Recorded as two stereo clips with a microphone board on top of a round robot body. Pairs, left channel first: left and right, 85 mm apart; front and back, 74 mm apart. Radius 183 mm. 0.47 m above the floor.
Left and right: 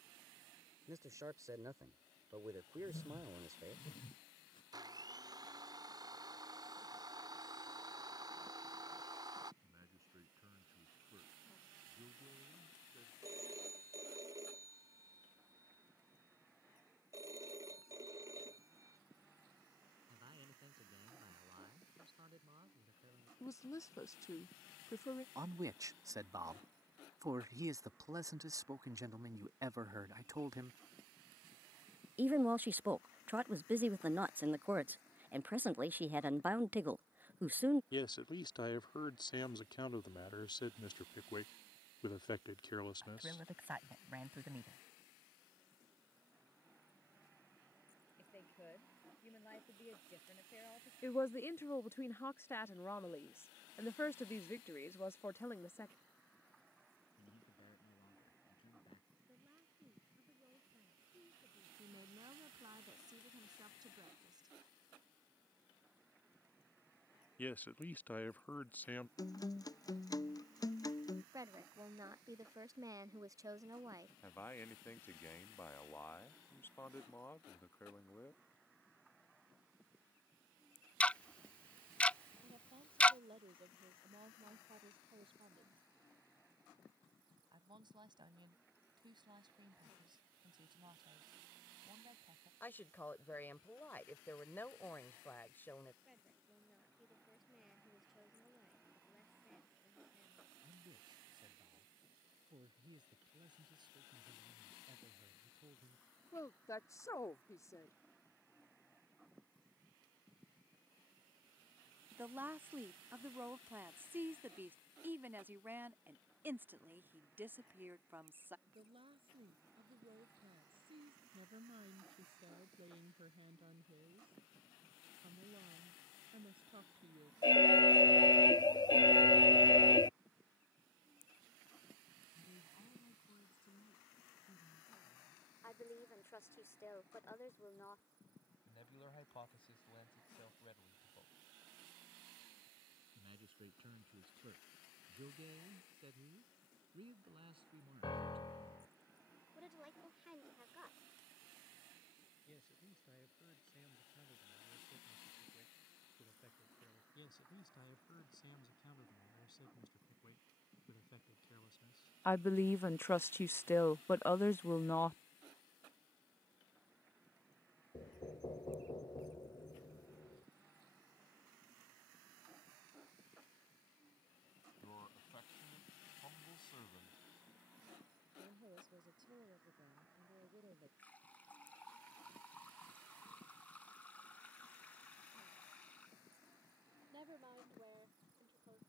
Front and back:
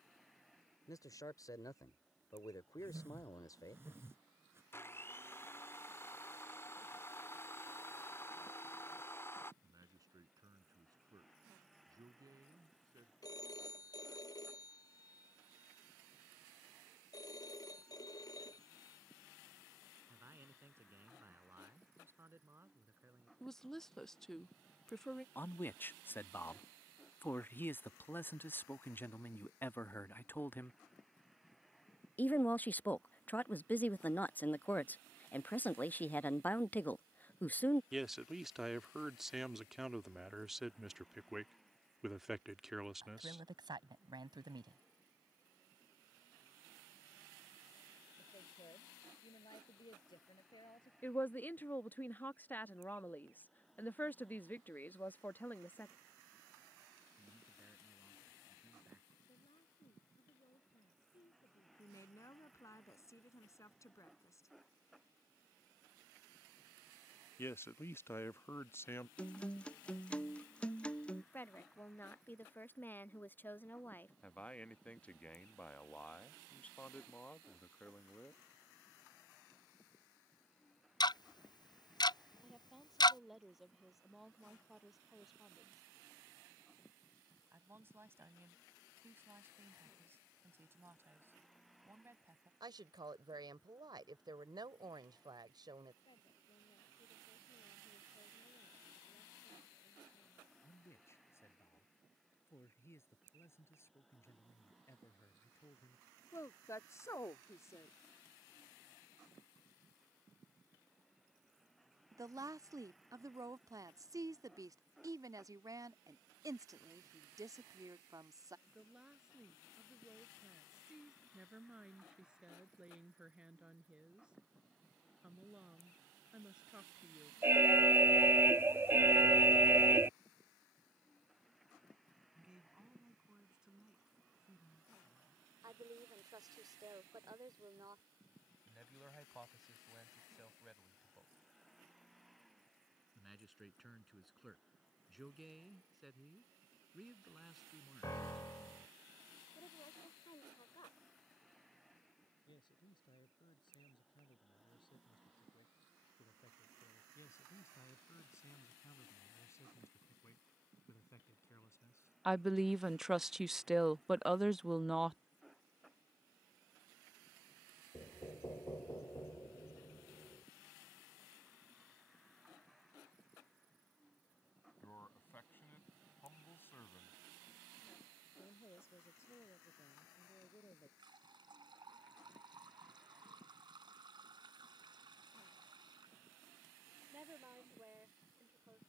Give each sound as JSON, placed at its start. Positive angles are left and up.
{"t": 0.9, "sound": "a man speaking", "azimuth_deg": -40}
{"t": 2.8, "sound": "a whoosh", "azimuth_deg": 120}
{"t": 4.7, "sound": "a blender", "azimuth_deg": -55}
{"t": 9.6, "sound": "a man speaking", "azimuth_deg": -140}
{"t": 13.2, "sound": "a phone ringing", "azimuth_deg": -35}
{"t": 20.1, "sound": "a man speaking", "azimuth_deg": -120}
{"t": 23.4, "sound": "a woman speaking", "azimuth_deg": 80}
{"t": 25.4, "sound": "a man speaking", "azimuth_deg": -55}
{"t": 32.2, "sound": "a woman speaking", "azimuth_deg": -40}
{"t": 37.9, "sound": "a man speaking", "azimuth_deg": 95}
{"t": 43.0, "sound": "a man speaking", "azimuth_deg": -160}
{"t": 48.2, "sound": "a woman speaking", "azimuth_deg": 20}
{"t": 51.0, "sound": "a woman speaking", "azimuth_deg": 50}
{"t": 57.2, "sound": "a man speaking", "azimuth_deg": 105}
{"t": 59.2, "sound": "a woman speaking", "azimuth_deg": -15}
{"t": 61.8, "sound": "a woman speaking", "azimuth_deg": -50}
{"t": 67.4, "sound": "a man speaking", "azimuth_deg": 30}
{"t": 69.2, "sound": "a guitar", "azimuth_deg": 70}
{"t": 71.3, "sound": "a woman speaking", "azimuth_deg": -55}
{"t": 74.2, "sound": "a man speaking", "azimuth_deg": 55}
{"t": 81.0, "sound": "ticking", "azimuth_deg": 15}
{"t": 82.4, "sound": "a woman speaking", "azimuth_deg": -90}
{"t": 87.5, "sound": "a woman speaking", "azimuth_deg": -120}
{"t": 92.6, "sound": "a woman speaking", "azimuth_deg": 160}
{"t": 96.0, "sound": "a woman speaking", "azimuth_deg": 0}
{"t": 100.6, "sound": "a man speaking", "azimuth_deg": -55}
{"t": 106.3, "sound": "a woman speaking", "azimuth_deg": 45}
{"t": 112.1, "sound": "a woman speaking", "azimuth_deg": -150}
{"t": 118.7, "sound": "a woman speaking", "azimuth_deg": -100}
{"t": 121.3, "sound": "a woman speaking", "azimuth_deg": -100}
{"t": 127.4, "sound": "an alarm", "azimuth_deg": 120}
{"t": 132.3, "sound": "a woman speaking", "azimuth_deg": 100}
{"t": 135.6, "sound": "a woman speaking", "azimuth_deg": 150}
{"t": 138.7, "sound": "a man speaking", "azimuth_deg": 90}
{"t": 143.2, "sound": "a man speaking", "azimuth_deg": -90}
{"t": 148.0, "sound": "a piano", "azimuth_deg": 55}
{"t": 149.6, "sound": "a woman speaking", "azimuth_deg": -5}
{"t": 152.5, "sound": "a man speaking", "azimuth_deg": 10}
{"t": 157.2, "sound": "a man speaking", "azimuth_deg": 55}
{"t": 162.2, "sound": "a woman speaking", "azimuth_deg": 105}
{"t": 167.9, "sound": "knocking", "azimuth_deg": 55}
{"t": 174.8, "sound": "a man speaking", "azimuth_deg": 65}
{"t": 178.4, "sound": "a woman speaking", "azimuth_deg": -55}
{"t": 181.0, "sound": "a running tap", "azimuth_deg": 165}
{"t": 187.1, "sound": "a woman speaking", "azimuth_deg": -115}